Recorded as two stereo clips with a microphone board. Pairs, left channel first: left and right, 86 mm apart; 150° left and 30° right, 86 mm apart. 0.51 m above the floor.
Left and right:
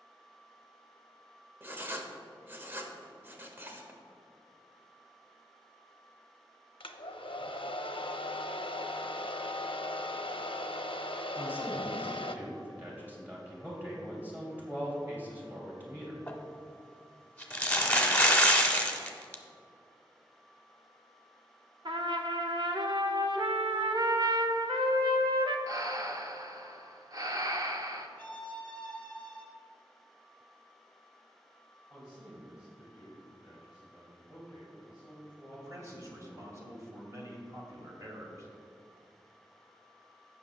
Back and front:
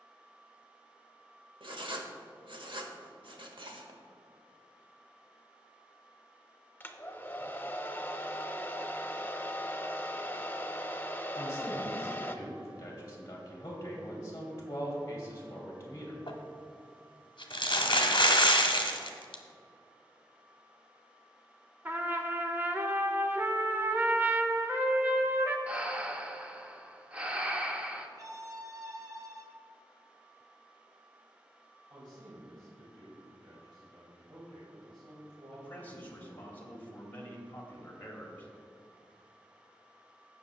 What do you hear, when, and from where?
1.6 s writing: 30° right, 1.0 m
6.8 s a hair dryer: 85° left, 0.5 m
11.3 s a man speaking: 160° right, 2.5 m
16.3 s crumpling: 165° left, 1.0 m
21.9 s a trumpet: 95° right, 0.8 m
25.7 s breathing: 100° right, 0.7 m
28.2 s a violin: 20° left, 1.4 m
31.9 s a man speaking: 15° right, 2.5 m
35.5 s a man speaking: 140° right, 1.9 m